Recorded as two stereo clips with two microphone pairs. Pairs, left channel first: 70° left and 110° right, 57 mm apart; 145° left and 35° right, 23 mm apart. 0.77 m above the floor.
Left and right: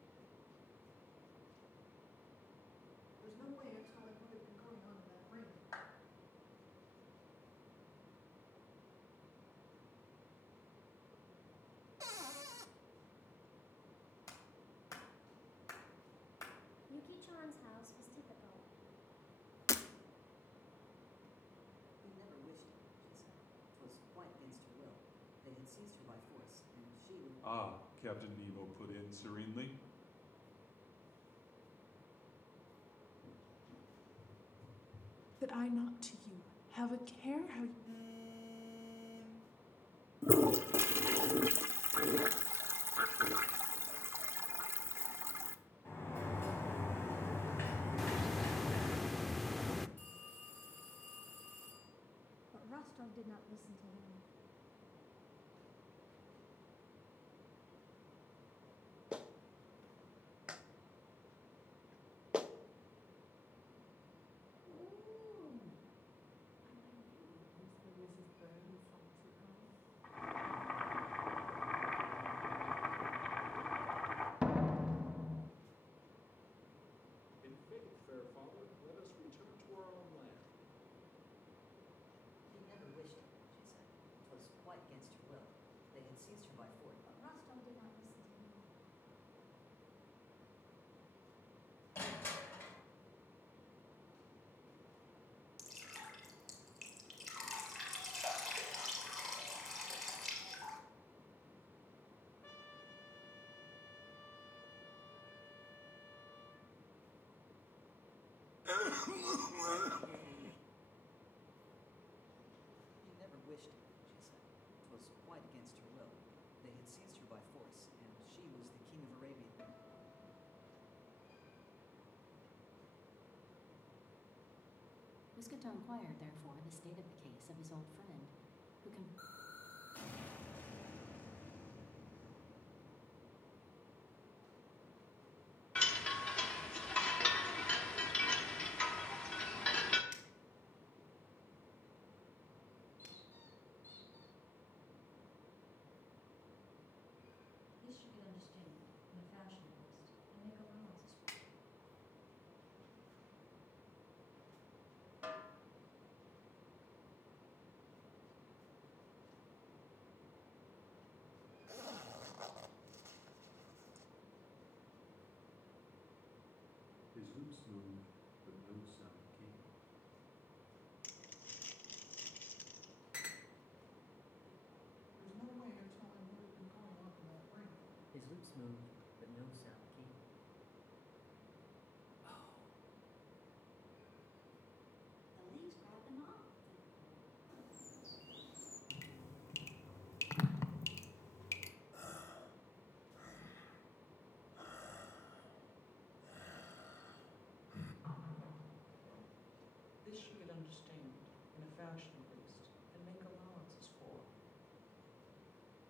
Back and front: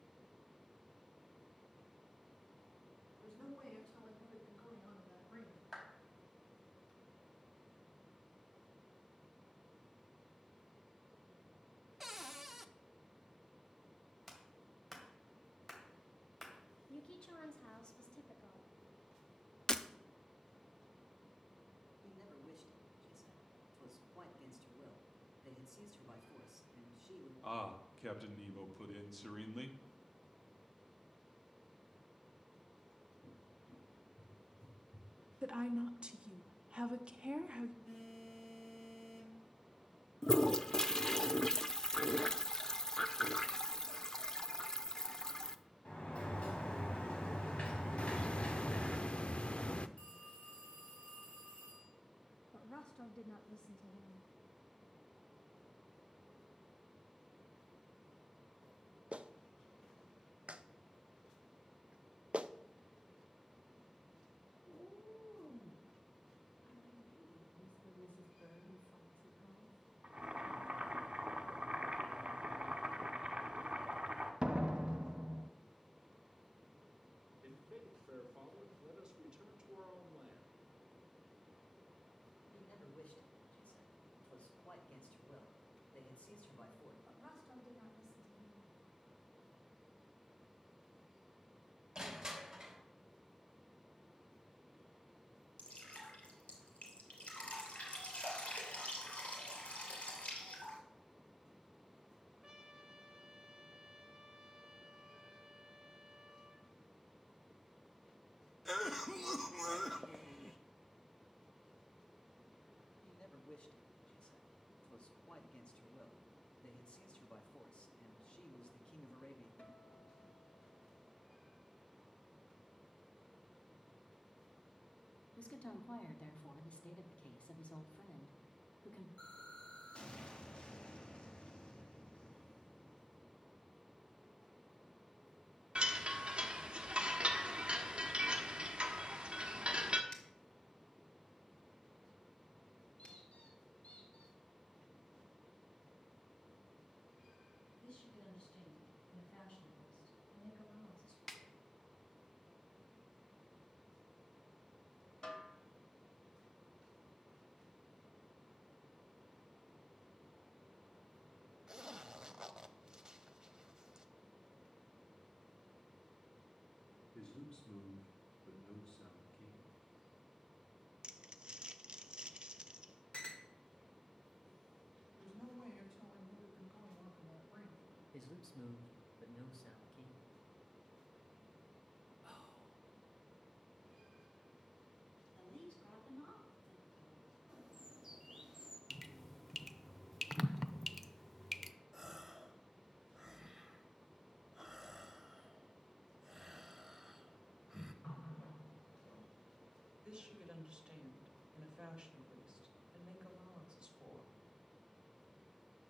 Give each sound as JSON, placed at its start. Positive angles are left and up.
{"t": 3.2, "sound": "a woman speaking", "azimuth_deg": 85, "distance_m": 6.0}
{"t": 5.7, "sound": "a clap", "azimuth_deg": 55, "distance_m": 4.0}
{"t": 12.0, "sound": "a cupboard door", "azimuth_deg": -115, "distance_m": 0.7}
{"t": 14.3, "sound": "a clap", "azimuth_deg": 65, "distance_m": 2.5}
{"t": 16.9, "sound": "a woman speaking", "azimuth_deg": 105, "distance_m": 1.7}
{"t": 19.7, "sound": "breaking glass", "azimuth_deg": 90, "distance_m": 0.7}
{"t": 22.0, "sound": "a man speaking", "azimuth_deg": -110, "distance_m": 2.0}
{"t": 27.4, "sound": "a man speaking", "azimuth_deg": 60, "distance_m": 1.2}
{"t": 33.2, "sound": "a cupboard door", "azimuth_deg": 110, "distance_m": 6.5}
{"t": 35.4, "sound": "a woman speaking", "azimuth_deg": -10, "distance_m": 1.1}
{"t": 37.8, "sound": "a phone buzzing", "azimuth_deg": 75, "distance_m": 4.5}
{"t": 40.2, "sound": "a toilet flushing", "azimuth_deg": -150, "distance_m": 0.5}
{"t": 45.9, "sound": "a sliding door", "azimuth_deg": 115, "distance_m": 2.5}
{"t": 48.0, "sound": "a hiss", "azimuth_deg": 160, "distance_m": 0.6}
{"t": 50.0, "sound": "a phone ringing", "azimuth_deg": 125, "distance_m": 6.0}
{"t": 52.5, "sound": "a woman speaking", "azimuth_deg": 150, "distance_m": 0.8}
{"t": 59.1, "sound": "a clap", "azimuth_deg": -40, "distance_m": 0.5}
{"t": 64.6, "sound": "a cat meowing", "azimuth_deg": 110, "distance_m": 7.5}
{"t": 66.6, "sound": "a woman speaking", "azimuth_deg": 140, "distance_m": 2.5}
{"t": 70.0, "sound": "boiling", "azimuth_deg": 0, "distance_m": 1.4}
{"t": 74.4, "sound": "a door slam", "azimuth_deg": -45, "distance_m": 0.6}
{"t": 77.4, "sound": "a man speaking", "azimuth_deg": 15, "distance_m": 2.0}
{"t": 82.5, "sound": "a man speaking", "azimuth_deg": 145, "distance_m": 2.5}
{"t": 87.0, "sound": "a woman speaking", "azimuth_deg": 55, "distance_m": 4.5}
{"t": 92.0, "sound": "crushing", "azimuth_deg": 30, "distance_m": 3.5}
{"t": 95.6, "sound": "dripping", "azimuth_deg": 155, "distance_m": 3.5}
{"t": 102.4, "sound": "a trumpet", "azimuth_deg": 25, "distance_m": 1.5}
{"t": 108.7, "sound": "a cough", "azimuth_deg": -130, "distance_m": 0.6}
{"t": 113.0, "sound": "a man speaking", "azimuth_deg": 160, "distance_m": 1.5}
{"t": 119.6, "sound": "a guitar", "azimuth_deg": 140, "distance_m": 1.9}
{"t": 125.4, "sound": "a woman speaking", "azimuth_deg": 160, "distance_m": 1.5}
{"t": 129.2, "sound": "an explosion", "azimuth_deg": 125, "distance_m": 1.5}
{"t": 135.8, "sound": "a chime", "azimuth_deg": 5, "distance_m": 1.3}
{"t": 140.1, "sound": "a finger snap", "azimuth_deg": 180, "distance_m": 1.8}
{"t": 143.0, "sound": "a squeak", "azimuth_deg": 125, "distance_m": 3.0}
{"t": 147.8, "sound": "a woman speaking", "azimuth_deg": 100, "distance_m": 6.0}
{"t": 151.3, "sound": "a snare drum", "azimuth_deg": 70, "distance_m": 1.2}
{"t": 155.2, "sound": "a snare drum", "azimuth_deg": -170, "distance_m": 2.0}
{"t": 161.7, "sound": "a zipper", "azimuth_deg": -90, "distance_m": 0.8}
{"t": 167.2, "sound": "a man speaking", "azimuth_deg": -170, "distance_m": 1.5}
{"t": 171.0, "sound": "crumpling", "azimuth_deg": 15, "distance_m": 0.7}
{"t": 173.1, "sound": "a clink", "azimuth_deg": -175, "distance_m": 1.5}
{"t": 175.2, "sound": "a woman speaking", "azimuth_deg": 60, "distance_m": 4.5}
{"t": 178.1, "sound": "a man speaking", "azimuth_deg": 85, "distance_m": 1.2}
{"t": 182.2, "sound": "whispering", "azimuth_deg": 35, "distance_m": 1.8}
{"t": 185.3, "sound": "a woman speaking", "azimuth_deg": 100, "distance_m": 5.0}
{"t": 187.5, "sound": "a bird", "azimuth_deg": 35, "distance_m": 2.5}
{"t": 188.9, "sound": "dripping", "azimuth_deg": 60, "distance_m": 0.6}
{"t": 191.9, "sound": "a gasp", "azimuth_deg": 40, "distance_m": 0.9}
{"t": 198.0, "sound": "a running tap", "azimuth_deg": 135, "distance_m": 2.5}
{"t": 200.0, "sound": "a woman speaking", "azimuth_deg": 15, "distance_m": 2.5}